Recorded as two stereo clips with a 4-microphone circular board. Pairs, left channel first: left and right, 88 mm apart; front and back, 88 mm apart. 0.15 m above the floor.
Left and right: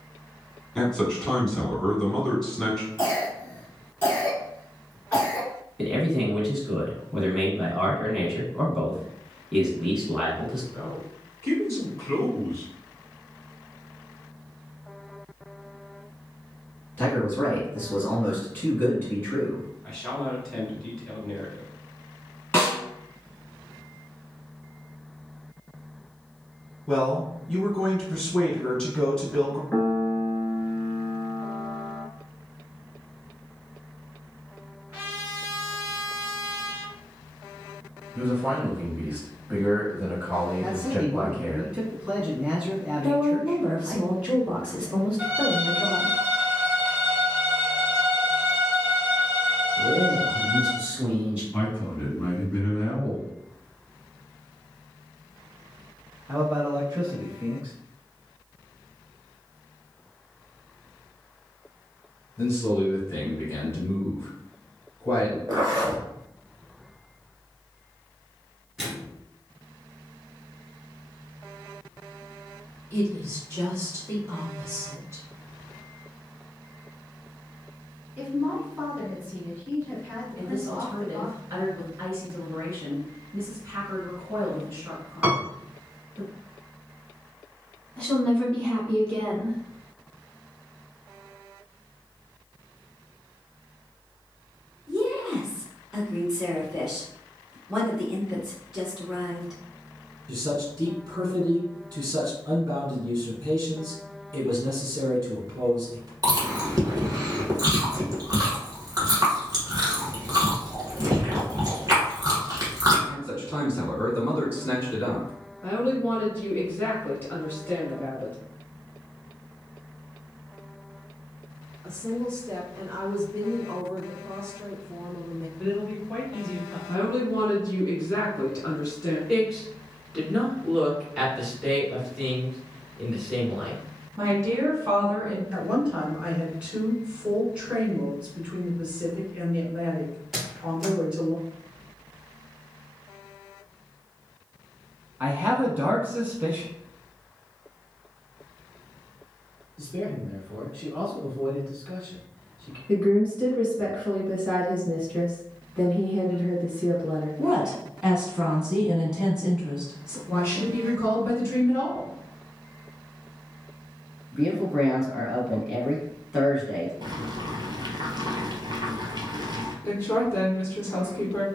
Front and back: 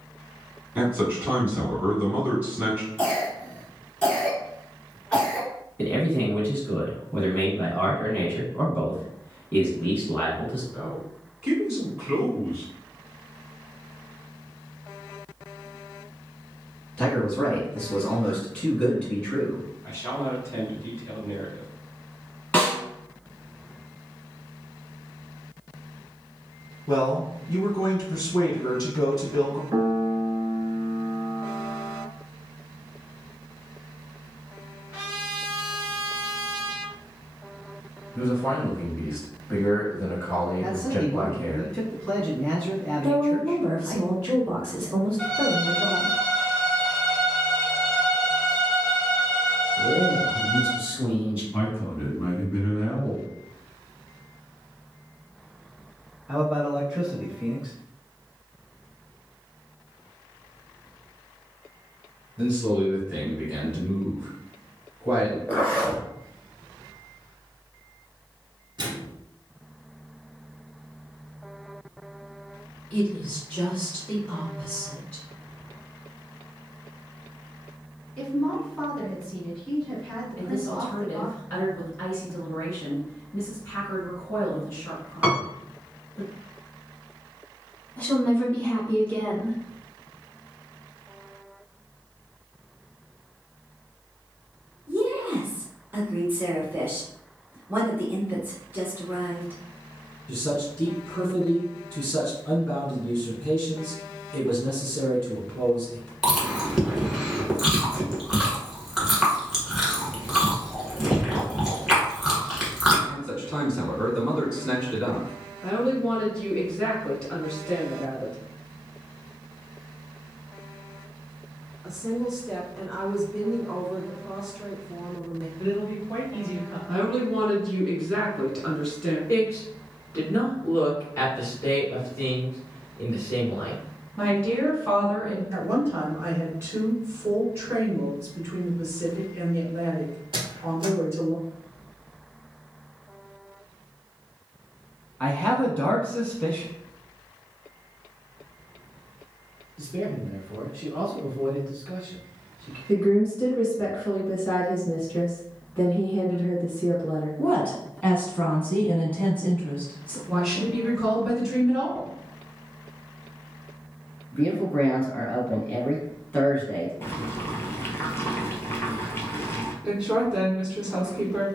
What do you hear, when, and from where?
0.8 s a man speaking: 160° left, 1.5 m
3.0 s a cough: 75° left, 1.5 m
5.8 s a man speaking: 5° right, 1.1 m
10.7 s a man speaking: 110° left, 1.7 m
17.0 s a man speaking: 60° left, 1.6 m
19.8 s a man speaking: 15° left, 1.4 m
22.5 s a snare drum: 50° left, 1.5 m
26.9 s a man speaking: 10° left, 1.6 m
29.7 s a piano: 155° left, 1.0 m
34.9 s a trumpet: 130° right, 1.8 m
38.1 s a man speaking: 40° right, 1.7 m
40.6 s a man speaking: 50° right, 1.2 m
43.0 s a woman speaking: 150° right, 1.3 m
45.2 s a violin: 70° right, 0.7 m
49.8 s a man speaking: 140° right, 1.7 m
51.5 s a man speaking: 35° left, 1.7 m
56.3 s a man speaking: 100° right, 1.2 m
62.4 s a man speaking: 115° left, 1.7 m
65.5 s a zipper: 65° right, 1.5 m
68.8 s a microwave: 175° right, 1.4 m
72.9 s a woman speaking: 60° right, 1.9 m
78.2 s a woman speaking: 65° right, 1.6 m
80.4 s a woman speaking: 50° right, 1.7 m
85.2 s a piano: 130° right, 1.7 m
88.0 s a woman speaking: 35° left, 1.1 m
94.9 s a woman speaking: 165° right, 1.5 m
100.3 s a man speaking: 60° right, 1.9 m
106.2 s chewing: 95° right, 1.2 m
113.1 s a man speaking: 90° left, 1.1 m
115.6 s a woman speaking: 65° left, 1.6 m
121.8 s a woman speaking: 100° right, 1.1 m
125.6 s a man speaking: 15° left, 1.8 m
126.9 s a woman speaking: 90° left, 1.5 m
129.3 s a man speaking: 5° right, 1.6 m
134.2 s a woman speaking: 60° right, 1.9 m
135.5 s a woman speaking: 155° right, 1.5 m
140.3 s a squeak: 175° right, 0.9 m
145.2 s a man speaking: 55° right, 1.1 m
149.8 s a man speaking: 145° left, 1.5 m
152.9 s a woman speaking: 30° left, 1.4 m
157.4 s a woman speaking: 25° right, 1.3 m
160.3 s a woman speaking: 100° left, 1.6 m
164.3 s a man speaking: 20° right, 1.1 m
167.0 s boiling: 60° right, 0.5 m
169.8 s a woman speaking: 110° left, 1.2 m